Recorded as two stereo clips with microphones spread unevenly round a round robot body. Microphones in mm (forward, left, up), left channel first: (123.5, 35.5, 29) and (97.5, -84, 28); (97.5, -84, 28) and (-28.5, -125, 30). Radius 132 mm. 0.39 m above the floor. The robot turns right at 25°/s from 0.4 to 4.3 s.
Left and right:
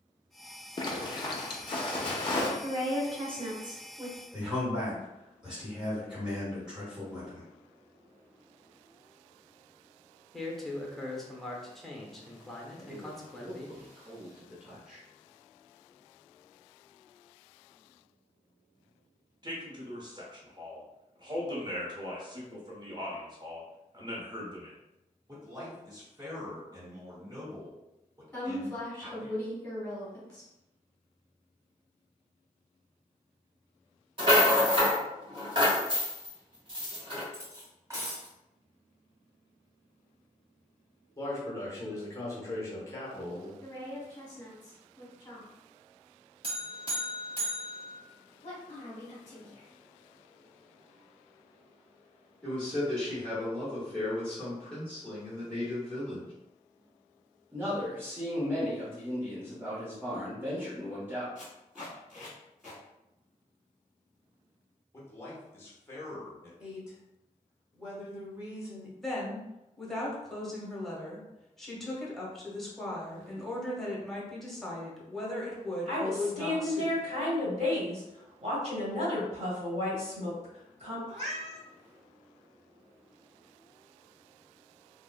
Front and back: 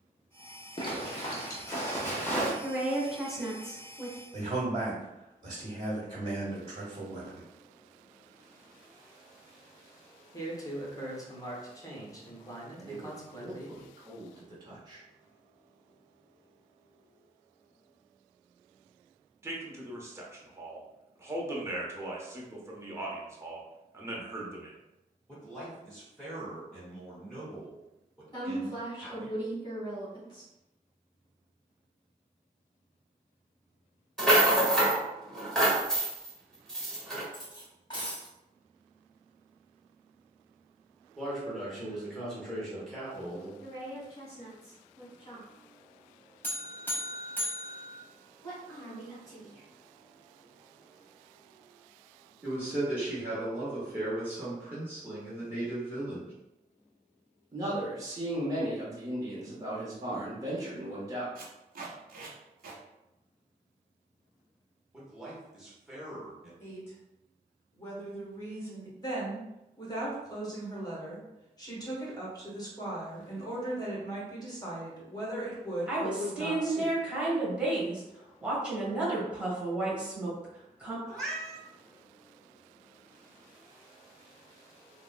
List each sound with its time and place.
0.8 s a zipper: 50° left, 0.6 m; by 2.5 s 90° left, 0.6 m
2.6 s a woman speaking: 90° right, 1.1 m; by 4.2 s 50° right, 1.1 m
4.3 s a man speaking: 175° left, 1.6 m
10.3 s a man speaking: 10° right, 0.8 m
12.8 s a man speaking: straight behind, 0.9 m
19.4 s a man speaking: 105° right, 0.9 m
25.3 s a man speaking: 60° right, 1.8 m
28.3 s a woman speaking: 5° left, 1.4 m
34.2 s a rattle: 65° right, 1.4 m
37.3 s cutlery clinking: 35° right, 1.3 m
41.2 s a man speaking: 100° left, 0.9 m
43.6 s a woman speaking: 25° left, 1.3 m
46.4 s a buzzer: 55° right, 1.3 m
48.4 s a woman speaking: 110° left, 1.1 m
52.4 s a man speaking: 145° left, 1.1 m
57.5 s a man speaking: 150° right, 1.0 m
61.4 s tape being pulled: 170° left, 0.8 m
64.9 s a man speaking: 115° left, 0.9 m
66.6 s a woman speaking: 30° right, 1.3 m
69.0 s a woman speaking: 10° right, 1.2 m
75.9 s a woman speaking: 80° right, 1.7 m
81.1 s a cat meowing: 70° right, 1.6 m